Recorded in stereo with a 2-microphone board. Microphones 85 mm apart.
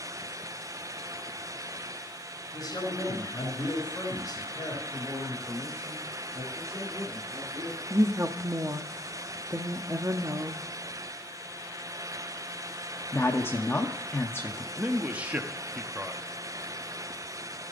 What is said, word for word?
This young man had real friends and care for more information. You help more than you ever know. That is enough, answered the linguist ship, he cried.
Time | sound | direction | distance
2.5 | a man speaking | 50° left (ahead or behind) | 3.5 m
4.9 | a man speaking | 25° right (ahead or behind) | 2.5 m
6.5 | a man speaking | 30° right (ahead or behind) | 5.5 m
7.9 | a woman speaking | 35° right (ahead or behind) | 0.7 m
13.1 | a woman speaking | 25° left (ahead or behind) | 0.7 m
14.8 | a man speaking | 15° right (ahead or behind) | 0.7 m